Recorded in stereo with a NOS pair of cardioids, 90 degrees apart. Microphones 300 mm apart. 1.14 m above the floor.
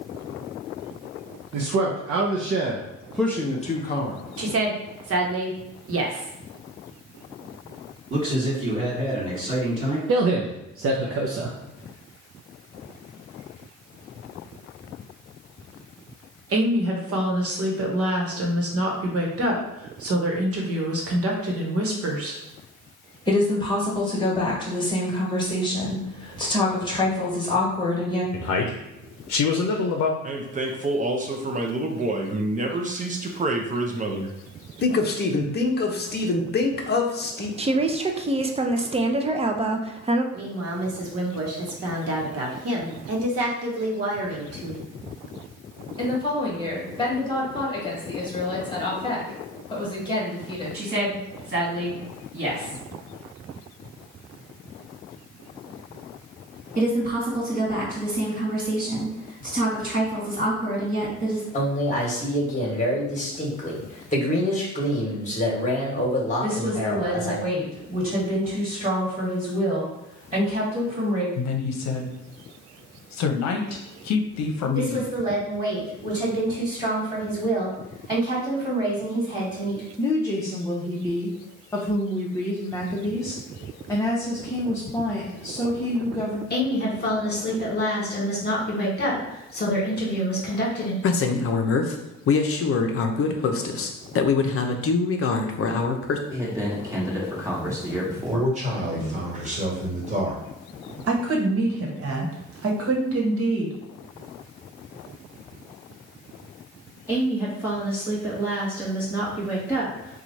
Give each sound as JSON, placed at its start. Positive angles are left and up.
{"t": 1.5, "sound": "a man speaking", "azimuth_deg": -70, "distance_m": 0.9}
{"t": 4.4, "sound": "a woman speaking", "azimuth_deg": -50, "distance_m": 1.1}
{"t": 8.1, "sound": "a man speaking", "azimuth_deg": -35, "distance_m": 1.7}
{"t": 10.1, "sound": "a man speaking", "azimuth_deg": -50, "distance_m": 0.6}
{"t": 16.5, "sound": "a woman speaking", "azimuth_deg": -50, "distance_m": 1.2}
{"t": 23.3, "sound": "a woman speaking", "azimuth_deg": 15, "distance_m": 1.5}
{"t": 28.3, "sound": "a man speaking", "azimuth_deg": 65, "distance_m": 0.7}
{"t": 30.2, "sound": "a man speaking", "azimuth_deg": -25, "distance_m": 0.7}
{"t": 34.8, "sound": "a man speaking", "azimuth_deg": 35, "distance_m": 0.8}
{"t": 37.6, "sound": "a woman speaking", "azimuth_deg": -20, "distance_m": 0.5}
{"t": 40.3, "sound": "a woman speaking", "azimuth_deg": -55, "distance_m": 1.0}
{"t": 46.0, "sound": "a woman speaking", "azimuth_deg": 15, "distance_m": 1.6}
{"t": 50.7, "sound": "a woman speaking", "azimuth_deg": -40, "distance_m": 1.6}
{"t": 56.8, "sound": "a woman speaking", "azimuth_deg": -30, "distance_m": 2.0}
{"t": 61.5, "sound": "a man speaking", "azimuth_deg": 25, "distance_m": 1.5}
{"t": 66.4, "sound": "a woman speaking", "azimuth_deg": -25, "distance_m": 1.9}
{"t": 71.3, "sound": "a woman speaking", "azimuth_deg": 65, "distance_m": 0.8}
{"t": 74.7, "sound": "a woman speaking", "azimuth_deg": -20, "distance_m": 1.8}
{"t": 80.0, "sound": "a woman speaking", "azimuth_deg": 10, "distance_m": 0.8}
{"t": 86.5, "sound": "a woman speaking", "azimuth_deg": 35, "distance_m": 1.6}
{"t": 91.0, "sound": "a man speaking", "azimuth_deg": 45, "distance_m": 0.7}
{"t": 96.3, "sound": "a man speaking", "azimuth_deg": -10, "distance_m": 1.4}
{"t": 98.2, "sound": "a man speaking", "azimuth_deg": -25, "distance_m": 1.8}
{"t": 101.1, "sound": "a woman speaking", "azimuth_deg": -50, "distance_m": 1.3}
{"t": 107.1, "sound": "a woman speaking", "azimuth_deg": -5, "distance_m": 1.2}